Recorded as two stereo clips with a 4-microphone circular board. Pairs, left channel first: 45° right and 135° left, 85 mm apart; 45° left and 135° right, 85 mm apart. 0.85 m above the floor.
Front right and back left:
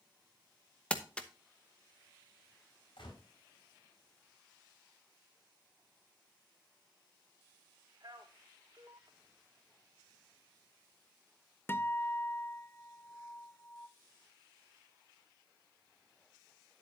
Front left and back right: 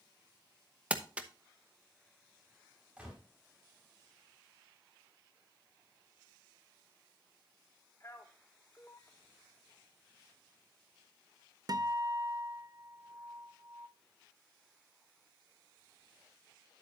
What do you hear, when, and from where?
0.9 s crumpling: 95° right, 0.9 m
3.0 s a gunshot: 60° right, 4.5 m
8.0 s a man speaking: 100° left, 2 m
11.7 s a guitar: 105° right, 0.6 m